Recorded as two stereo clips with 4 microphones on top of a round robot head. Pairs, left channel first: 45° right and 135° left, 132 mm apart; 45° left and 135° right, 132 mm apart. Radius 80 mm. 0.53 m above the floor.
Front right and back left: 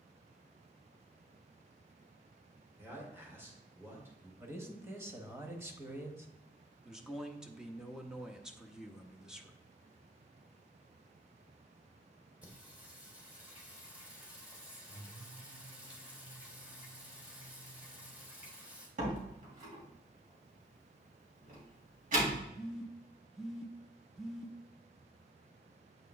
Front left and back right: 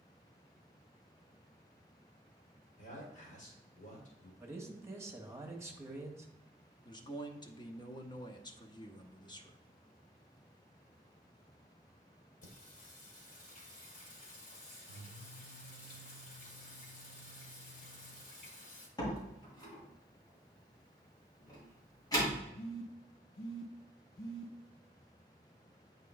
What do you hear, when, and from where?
2.8 s a man speaking: 60° left, 2.5 m
4.4 s a man speaking: straight behind, 1.3 m
6.8 s a man speaking: 50° left, 1.0 m
12.4 s singing: 55° left, 2 m
19.0 s a door slam: 110° left, 3 m
22.6 s a phone buzzing: 45° left, 0.8 m